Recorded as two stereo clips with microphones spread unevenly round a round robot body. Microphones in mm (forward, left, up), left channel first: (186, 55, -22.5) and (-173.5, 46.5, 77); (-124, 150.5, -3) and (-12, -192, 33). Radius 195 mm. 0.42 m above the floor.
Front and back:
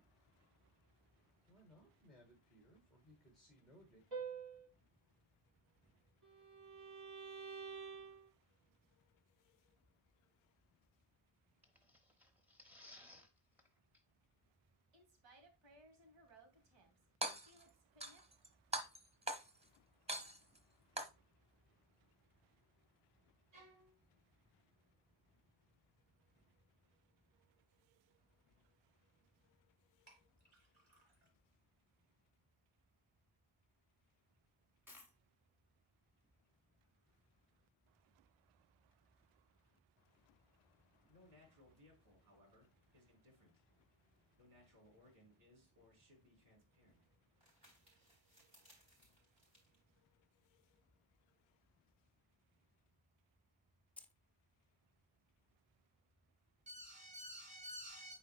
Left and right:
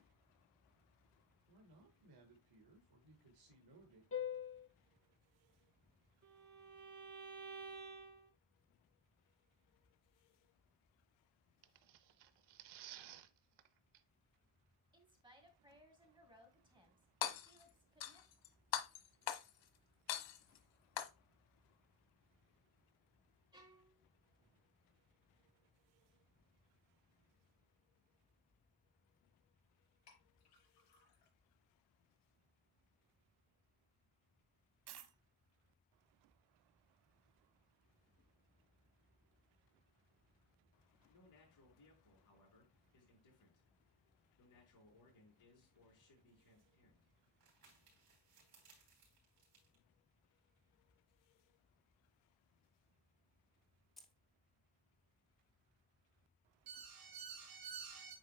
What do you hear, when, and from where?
1.5 s a man speaking: 75° right, 1.5 m
4.1 s a piano: 165° left, 3.5 m
6.2 s a violin: 115° right, 3.5 m
11.6 s tearing paper: 90° right, 0.7 m
14.9 s a woman speaking: 150° right, 2.5 m
17.2 s hammering: 105° left, 1.3 m
23.5 s a violin: 150° right, 3.5 m
30.1 s a clink: 125° left, 5 m
34.9 s a dropped coin: 95° right, 0.9 m
41.1 s a man speaking: 145° left, 5 m
47.4 s crumpling: 100° right, 4 m
54.0 s keys jangling: 35° left, 0.6 m
56.7 s an alarm: 100° right, 2 m